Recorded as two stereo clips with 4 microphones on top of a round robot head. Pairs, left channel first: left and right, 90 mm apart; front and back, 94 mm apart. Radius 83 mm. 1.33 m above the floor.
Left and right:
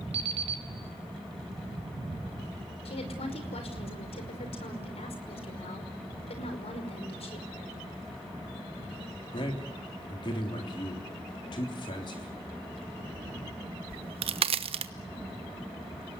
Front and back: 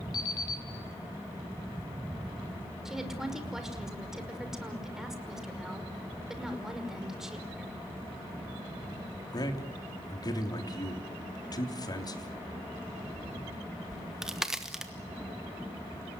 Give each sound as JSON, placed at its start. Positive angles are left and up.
{"t": 0.1, "sound": "an alarm clock", "azimuth_deg": -65, "distance_m": 3.5}
{"t": 2.9, "sound": "a woman speaking", "azimuth_deg": 95, "distance_m": 5.5}
{"t": 9.3, "sound": "a man speaking", "azimuth_deg": 45, "distance_m": 3.5}
{"t": 13.9, "sound": "a crack", "azimuth_deg": -95, "distance_m": 1.2}